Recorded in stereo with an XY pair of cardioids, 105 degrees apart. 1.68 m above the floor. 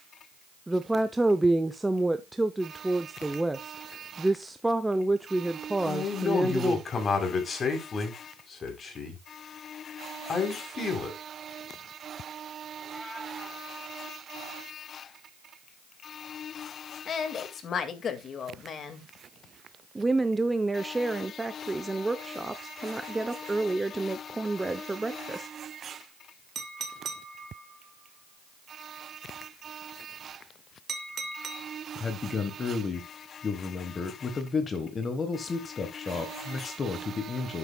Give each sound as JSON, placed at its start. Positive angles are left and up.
{"t": 0.7, "sound": "a woman speaking", "azimuth_deg": -10, "distance_m": 0.7}
{"t": 5.8, "sound": "a man speaking", "azimuth_deg": 45, "distance_m": 4.0}
{"t": 12.8, "sound": "a cat meowing", "azimuth_deg": 0, "distance_m": 5.5}
{"t": 17.1, "sound": "a woman speaking", "azimuth_deg": 50, "distance_m": 2.0}
{"t": 19.9, "sound": "a woman speaking", "azimuth_deg": -15, "distance_m": 0.8}
{"t": 26.6, "sound": "a clink", "azimuth_deg": -35, "distance_m": 2.0}
{"t": 31.9, "sound": "a man speaking", "azimuth_deg": 35, "distance_m": 1.6}